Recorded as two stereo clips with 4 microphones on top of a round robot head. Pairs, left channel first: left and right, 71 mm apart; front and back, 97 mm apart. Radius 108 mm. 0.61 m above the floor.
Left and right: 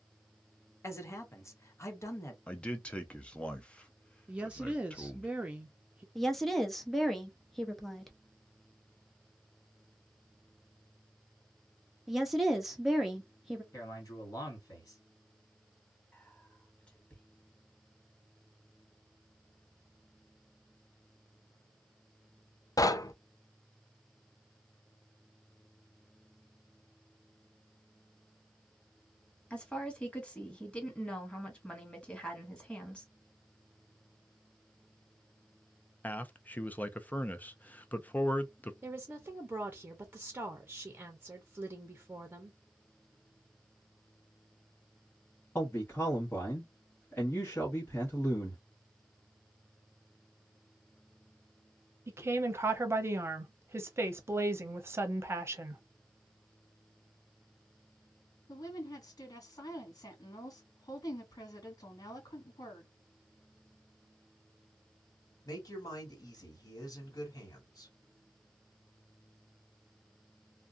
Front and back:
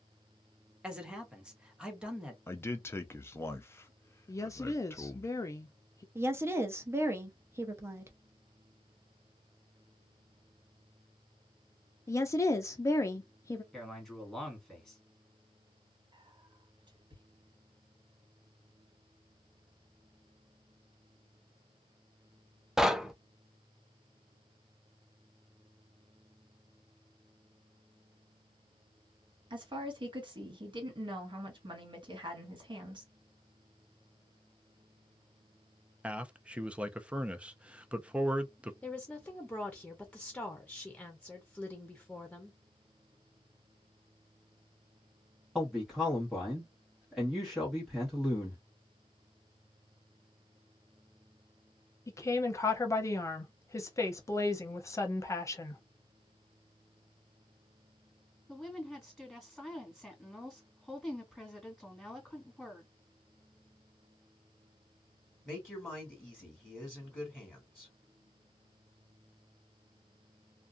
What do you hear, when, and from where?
0.8 s a man speaking: 105° left, 1.2 m
2.5 s a man speaking: 35° left, 0.6 m
4.3 s a woman speaking: 30° right, 0.6 m
6.2 s a woman speaking: 170° left, 0.9 m
12.1 s a woman speaking: 10° right, 0.6 m
13.7 s a man speaking: 85° left, 1.9 m
16.1 s whispering: 160° left, 1.7 m
22.8 s knocking: 95° left, 0.5 m
29.5 s a woman speaking: 160° left, 1.7 m
36.0 s a man speaking: 115° left, 0.6 m
38.8 s a woman speaking: 65° right, 0.8 m
45.5 s a man speaking: 95° left, 1.3 m
52.1 s a woman speaking: 50° right, 0.8 m
58.5 s a woman speaking: 80° left, 1.9 m
65.5 s a woman speaking: 75° left, 1.7 m